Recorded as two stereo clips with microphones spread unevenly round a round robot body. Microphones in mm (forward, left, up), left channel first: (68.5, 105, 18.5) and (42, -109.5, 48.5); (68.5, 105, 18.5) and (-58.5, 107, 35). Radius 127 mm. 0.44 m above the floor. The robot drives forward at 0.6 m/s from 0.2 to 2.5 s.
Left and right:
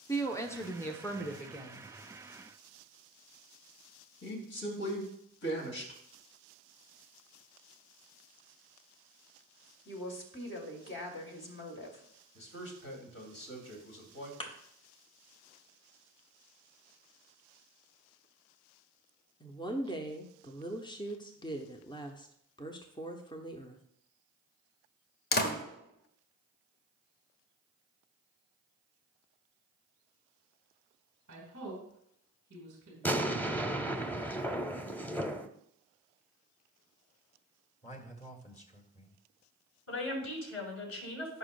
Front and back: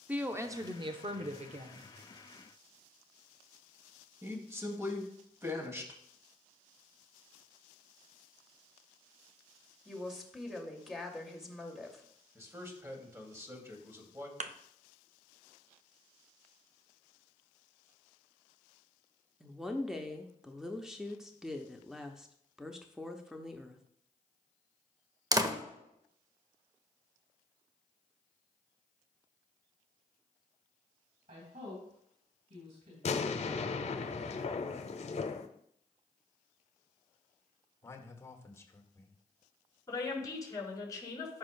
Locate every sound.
0.1 s a woman speaking: 100° left, 0.8 m; by 1.9 s 165° left, 1.3 m
4.2 s a woman speaking: 110° left, 2.5 m
9.8 s a woman speaking: 90° left, 2.5 m
12.3 s a man speaking: 110° left, 2.5 m
14.4 s a thud: 150° left, 0.7 m
19.4 s a woman speaking: 85° left, 0.8 m
25.3 s a door slam: 115° left, 1.2 m
31.3 s a woman speaking: 145° right, 3 m
33.0 s an explosion: 5° left, 0.7 m
37.8 s a man speaking: 55° left, 1.6 m
39.9 s a woman speaking: 60° left, 5.5 m